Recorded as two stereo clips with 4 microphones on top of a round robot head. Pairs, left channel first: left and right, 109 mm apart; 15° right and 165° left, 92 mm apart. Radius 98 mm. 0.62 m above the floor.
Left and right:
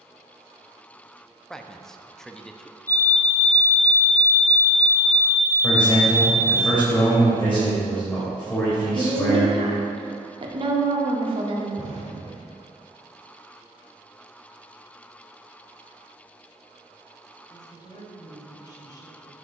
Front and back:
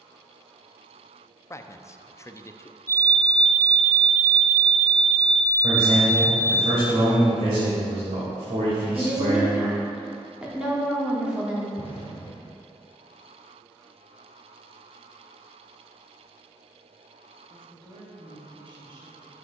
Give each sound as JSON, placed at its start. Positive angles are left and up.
{"t": 1.5, "sound": "a man speaking", "azimuth_deg": 10, "distance_m": 0.6}
{"t": 2.9, "sound": "a fire alarm", "azimuth_deg": 40, "distance_m": 2.5}
{"t": 5.6, "sound": "a man speaking", "azimuth_deg": 165, "distance_m": 3.5}
{"t": 8.9, "sound": "a woman speaking", "azimuth_deg": -110, "distance_m": 1.9}
{"t": 11.8, "sound": "an explosion", "azimuth_deg": -45, "distance_m": 2.5}
{"t": 17.5, "sound": "a woman speaking", "azimuth_deg": 145, "distance_m": 3.0}